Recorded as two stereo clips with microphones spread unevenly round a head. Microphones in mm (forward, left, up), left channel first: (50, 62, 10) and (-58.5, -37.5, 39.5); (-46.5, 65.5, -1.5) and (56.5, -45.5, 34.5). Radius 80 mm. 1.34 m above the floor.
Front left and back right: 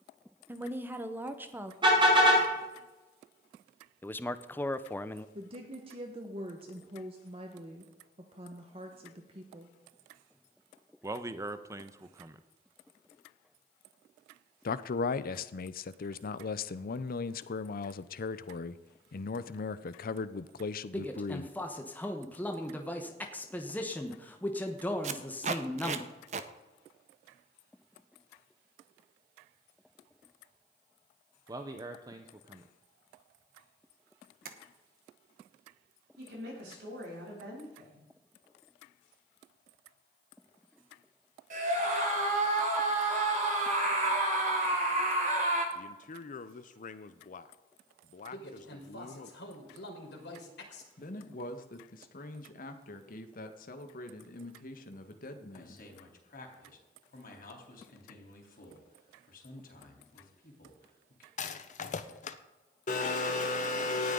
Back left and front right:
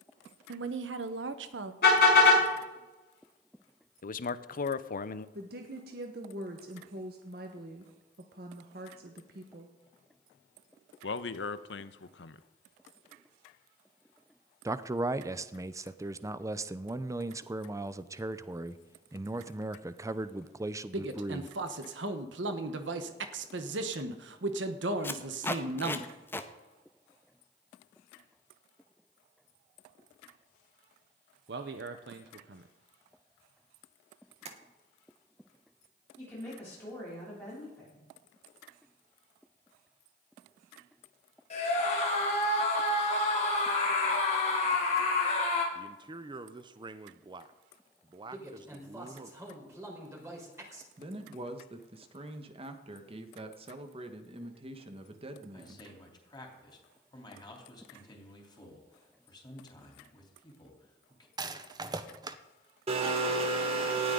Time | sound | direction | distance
0.5 | a woman speaking | 55° right | 1.1 m
1.8 | a car horn | 165° left | 4.5 m
4.0 | a man speaking | 115° left | 0.8 m
5.3 | a woman speaking | 80° right | 1.4 m
11.0 | a man speaking | 155° left | 0.8 m
14.7 | a man speaking | 30° left | 0.6 m
20.9 | a man speaking | 35° right | 1.1 m
25.0 | tape being pulled | 140° right | 0.7 m
31.5 | a man speaking | 65° right | 0.9 m
34.5 | tapping | 100° right | 1.3 m
36.2 | a woman speaking | 150° right | 8.5 m
41.5 | a scream | 175° right | 5.5 m
45.8 | a man speaking | 20° left | 0.7 m
48.3 | a man speaking | 25° left | 4.5 m
51.0 | a man speaking | 10° left | 1.4 m
55.5 | a man speaking | 70° left | 3.5 m
61.4 | a rattle | 25° left | 0.9 m
62.9 | a blender | 5° right | 1.8 m